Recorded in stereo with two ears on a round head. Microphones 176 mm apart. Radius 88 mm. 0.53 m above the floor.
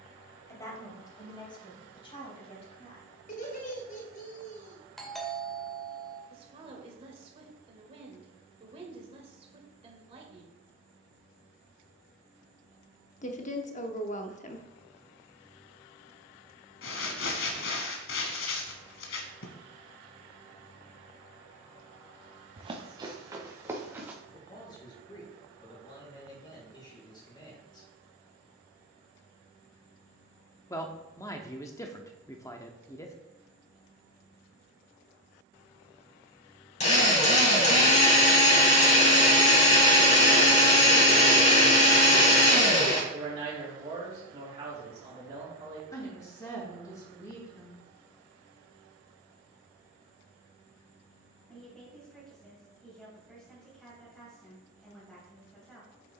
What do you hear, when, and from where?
0.5 s a woman speaking: 15° left (ahead or behind), 3 m; by 3.0 s 35° left (ahead or behind), 4 m
3.3 s laughter: 45° left (ahead or behind), 2.5 m
5.0 s a doorbell: centre (ahead or behind), 2 m
6.3 s a woman speaking: 30° right (ahead or behind), 2 m
13.2 s a woman speaking: 40° left (ahead or behind), 0.8 m
16.8 s crumpling: 70° left (ahead or behind), 1.5 m
22.6 s running footsteps: 30° right (ahead or behind), 1.8 m; by 24.1 s 10° right (ahead or behind), 2.5 m
24.2 s a man speaking: 25° left (ahead or behind), 3.5 m
30.7 s a man speaking: 15° left (ahead or behind), 0.8 m
36.8 s a drill: 40° left (ahead or behind), 4.5 m
43.1 s a man speaking: 30° right (ahead or behind), 4 m
45.9 s a woman speaking: 20° left (ahead or behind), 3.5 m
51.5 s a woman speaking: 5° left (ahead or behind), 3 m